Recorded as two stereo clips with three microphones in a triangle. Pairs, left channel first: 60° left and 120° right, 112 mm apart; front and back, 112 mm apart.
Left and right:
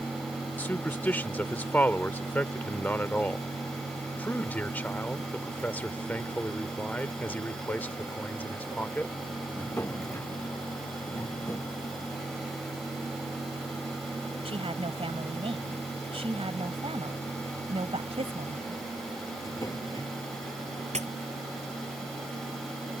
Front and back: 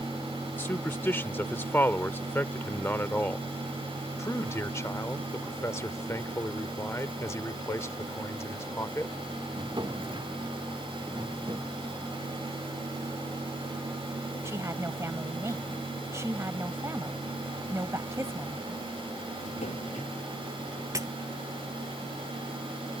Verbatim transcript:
The superstitions of his followers affected him not at all. "True, dear child," the professor thankfully replied as he replaced the coins in his pocket. She had no family name. She had no family. No baptismal name.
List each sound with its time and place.
0.6 s a man speaking: 20° left
4.2 s a man speaking: 5° left
9.6 s a drawer: 130° left
14.4 s a woman speaking: 120° right
19.4 s a drawer: straight ahead
20.9 s breaking glass: 120° right